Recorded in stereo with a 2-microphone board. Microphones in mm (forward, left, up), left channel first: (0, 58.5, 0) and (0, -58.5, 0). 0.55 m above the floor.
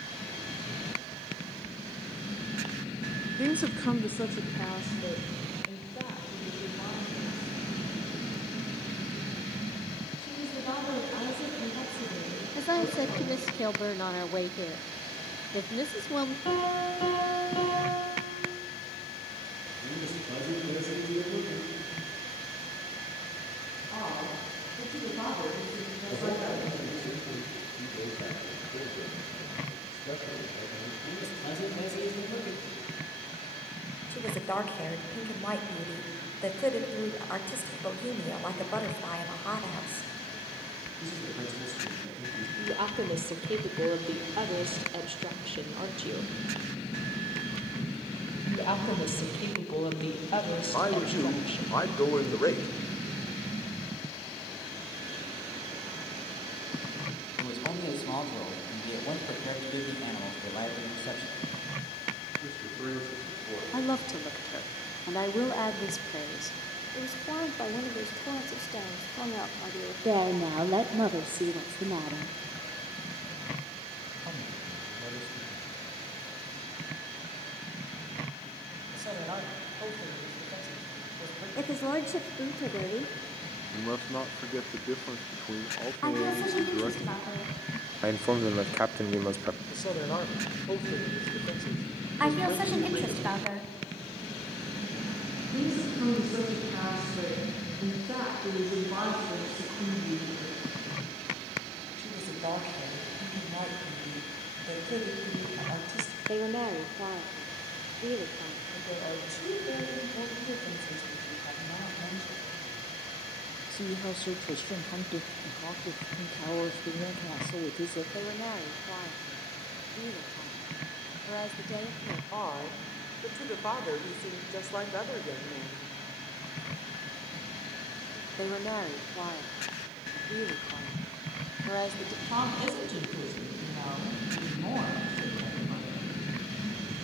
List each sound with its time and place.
3.4 s a woman speaking: 20° right (ahead or behind), 1.0 m; by 8.5 s 30° left (ahead or behind), 7 m
10.2 s a woman speaking: 50° left (ahead or behind), 6.5 m
12.6 s a woman speaking: 30° left (ahead or behind), 0.7 m
16.4 s a piano: 50° left (ahead or behind), 4.5 m
19.8 s a man speaking: 60° right (ahead or behind), 8.5 m
23.9 s a woman speaking: 10° right (ahead or behind), 9.5 m
26.1 s a man speaking: 60° left (ahead or behind), 8 m
31.0 s a man speaking: 75° left (ahead or behind), 5.5 m
34.1 s a woman speaking: 15° left (ahead or behind), 3 m
41.0 s a man speaking: 25° right (ahead or behind), 5.5 m
42.6 s a woman speaking: 50° right (ahead or behind), 1.9 m
48.5 s a woman speaking: 50° left (ahead or behind), 4 m
50.6 s a man speaking: 30° left (ahead or behind), 1.9 m
57.4 s a man speaking: 40° left (ahead or behind), 3.5 m
62.4 s a man speaking: 25° right (ahead or behind), 9 m
63.7 s a woman speaking: 30° left (ahead or behind), 1.4 m
66.9 s a woman speaking: 30° left (ahead or behind), 1.6 m
70.0 s a woman speaking: 40° right (ahead or behind), 1.1 m
74.2 s a man speaking: 40° right (ahead or behind), 3 m
78.9 s a man speaking: 35° right (ahead or behind), 4 m
81.6 s a woman speaking: 25° left (ahead or behind), 1.4 m
83.7 s a man speaking: 15° left (ahead or behind), 0.6 m
86.0 s a woman speaking: 30° left (ahead or behind), 4.5 m
88.0 s a man speaking: 20° right (ahead or behind), 0.7 m
89.7 s a man speaking: 35° left (ahead or behind), 2.5 m
92.2 s a woman speaking: 15° right (ahead or behind), 3.5 m
95.5 s a woman speaking: 30° right (ahead or behind), 6 m
102.0 s a woman speaking: 75° right (ahead or behind), 4 m
106.3 s a woman speaking: 60° right (ahead or behind), 1.3 m
108.7 s a woman speaking: 70° left (ahead or behind), 4 m
113.7 s a woman speaking: 40° left (ahead or behind), 0.8 m
118.1 s a woman speaking: 35° left (ahead or behind), 1.1 m
122.3 s a woman speaking: 20° left (ahead or behind), 2.5 m
128.4 s a woman speaking: 35° left (ahead or behind), 1.4 m
132.2 s a woman speaking: 55° right (ahead or behind), 4.5 m